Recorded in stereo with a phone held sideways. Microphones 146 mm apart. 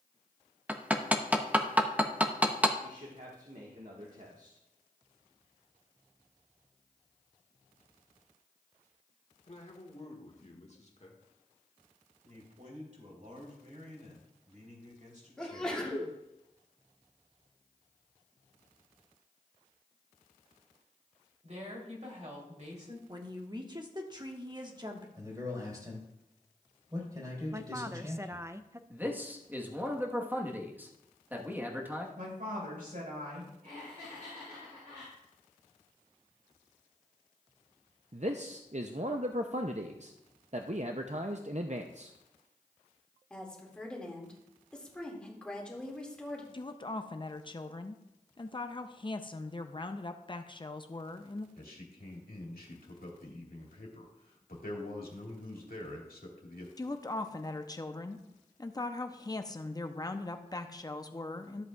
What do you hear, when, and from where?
0.7 s hammering: 10° right (ahead or behind), 0.8 m
2.8 s a man speaking: 65° right (ahead or behind), 1.4 m
9.5 s a man speaking: 50° left (ahead or behind), 1.6 m
12.2 s a man speaking: 60° right (ahead or behind), 3.5 m
15.4 s a sneeze: 5° left (ahead or behind), 2.5 m
21.4 s a woman speaking: 55° right (ahead or behind), 3 m
23.1 s a woman speaking: 30° right (ahead or behind), 1.2 m
25.2 s a man speaking: 25° right (ahead or behind), 4 m
27.5 s a woman speaking: 20° right (ahead or behind), 0.5 m
28.9 s a man speaking: 10° right (ahead or behind), 1.2 m
32.2 s a woman speaking: 75° right (ahead or behind), 4.5 m
33.6 s laughter: 85° right, 3.5 m
38.1 s a man speaking: 50° right (ahead or behind), 0.5 m
43.3 s a woman speaking: 5° left (ahead or behind), 2 m
46.5 s a woman speaking: 35° left (ahead or behind), 0.5 m
51.6 s a man speaking: 85° left, 2 m
56.8 s a woman speaking: 25° left (ahead or behind), 0.6 m